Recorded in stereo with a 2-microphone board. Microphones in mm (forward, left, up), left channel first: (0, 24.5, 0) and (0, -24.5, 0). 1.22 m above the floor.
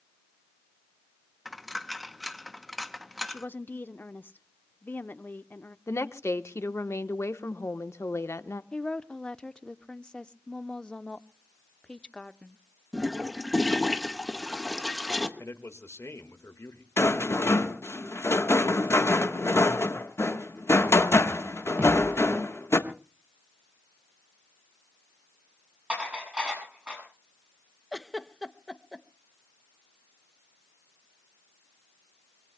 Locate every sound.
1.4 s a dropped coin: centre (ahead or behind), 0.7 m
3.3 s a woman speaking: 45° left (ahead or behind), 0.7 m
5.9 s a woman speaking: 70° left (ahead or behind), 1.0 m
8.7 s a woman speaking: 20° left (ahead or behind), 0.7 m
12.9 s a toilet flushing: 5° right (ahead or behind), 1.3 m
15.4 s a man speaking: 70° left (ahead or behind), 1.7 m
17.0 s a rattle: 70° left (ahead or behind), 1.3 m
21.8 s a thud: 45° right (ahead or behind), 8 m
25.9 s dishes clattering: 20° right (ahead or behind), 7 m
27.9 s a giggle: 5° left (ahead or behind), 0.7 m